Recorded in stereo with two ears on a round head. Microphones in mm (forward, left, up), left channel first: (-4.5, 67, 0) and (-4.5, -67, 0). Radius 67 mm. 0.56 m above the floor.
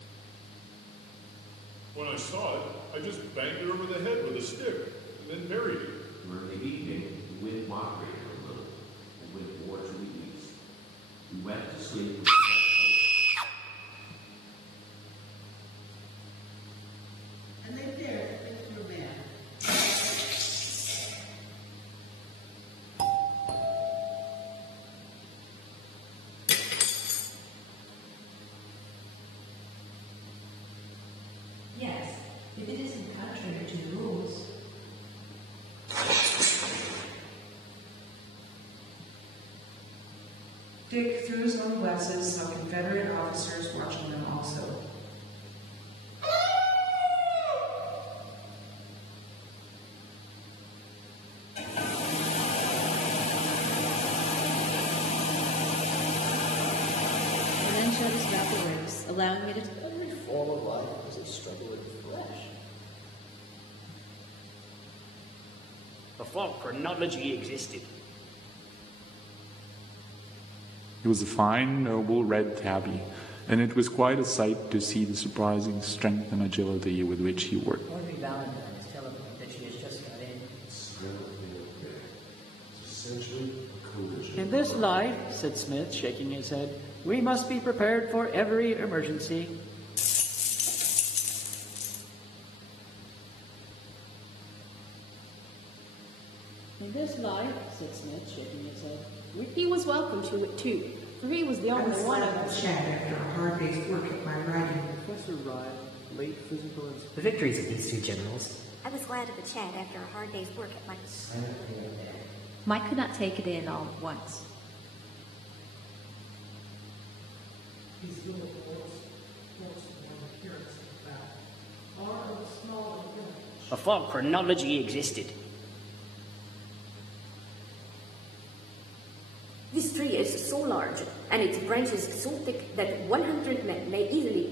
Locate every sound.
1.9 s a man speaking: 40° right (ahead or behind), 2.5 m
6.2 s a man speaking: 5° right (ahead or behind), 4 m
12.3 s a scream: 10° right (ahead or behind), 0.6 m
17.6 s a man speaking: 70° left (ahead or behind), 5.5 m
19.6 s a crack: 65° left (ahead or behind), 6.5 m
23.0 s a doorbell: 55° right (ahead or behind), 2.5 m
26.5 s cutlery clinking: 75° left (ahead or behind), 0.9 m
31.8 s a woman speaking: 35° right (ahead or behind), 6.5 m
35.9 s a sneeze: 20° right (ahead or behind), 2 m
40.9 s a woman speaking: 70° right (ahead or behind), 4.5 m
46.2 s a scream: 80° right, 6.5 m
51.6 s a hair dryer: 50° left (ahead or behind), 3 m
57.6 s a woman speaking: 50° left (ahead or behind), 1.1 m
59.8 s a man speaking: 40° left (ahead or behind), 2 m
66.2 s a man speaking: centre (ahead or behind), 1.4 m
71.0 s a man speaking: 5° right (ahead or behind), 0.7 m
77.9 s a man speaking: 15° right (ahead or behind), 3.5 m
80.7 s a man speaking: 25° left (ahead or behind), 7 m
84.4 s a man speaking: 10° left (ahead or behind), 0.9 m
90.0 s a rattle: 45° left (ahead or behind), 1.2 m
96.8 s a man speaking: 40° left (ahead or behind), 1.3 m
99.6 s a woman speaking: 35° right (ahead or behind), 1.3 m
101.8 s a woman speaking: 15° left (ahead or behind), 6.5 m
104.9 s a man speaking: 15° left (ahead or behind), 1.1 m
107.2 s a man speaking: 15° left (ahead or behind), 1.2 m
108.8 s a woman speaking: 15° left (ahead or behind), 1.3 m
111.1 s a man speaking: 60° right (ahead or behind), 3.5 m
112.7 s a woman speaking: 5° right (ahead or behind), 0.8 m
118.0 s a man speaking: 60° left (ahead or behind), 5 m
123.7 s a man speaking: centre (ahead or behind), 0.9 m
129.7 s a woman speaking: 15° right (ahead or behind), 1.6 m